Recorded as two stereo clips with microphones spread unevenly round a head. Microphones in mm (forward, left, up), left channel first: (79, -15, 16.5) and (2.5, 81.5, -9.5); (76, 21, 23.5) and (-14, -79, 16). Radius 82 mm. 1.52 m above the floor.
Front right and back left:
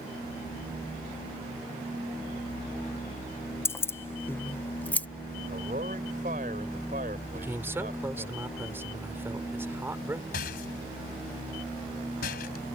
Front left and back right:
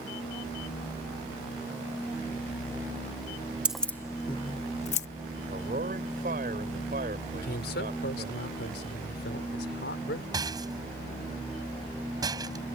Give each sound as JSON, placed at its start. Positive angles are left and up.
{"t": 3.6, "sound": "keys jangling", "azimuth_deg": -50}
{"t": 5.5, "sound": "a man speaking", "azimuth_deg": 180}
{"t": 7.3, "sound": "a man speaking", "azimuth_deg": 55}
{"t": 10.3, "sound": "a rattle", "azimuth_deg": -70}